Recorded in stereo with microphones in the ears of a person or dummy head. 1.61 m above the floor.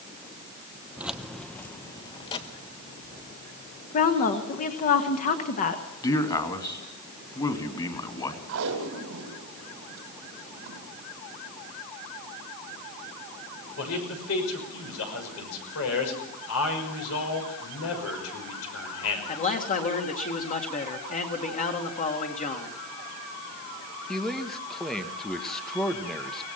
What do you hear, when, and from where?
1.0 s keys jangling: 5° right (ahead or behind), 0.8 m; by 3.8 s 40° left (ahead or behind), 2 m
3.9 s a woman speaking: 40° left (ahead or behind), 1.4 m
6.0 s a man speaking: 25° left (ahead or behind), 2.5 m
8.5 s tape being pulled: 60° right (ahead or behind), 3 m
13.8 s a man speaking: 80° left, 6 m
19.3 s a man speaking: 40° left (ahead or behind), 2.0 m
24.1 s a man speaking: 5° left (ahead or behind), 1.7 m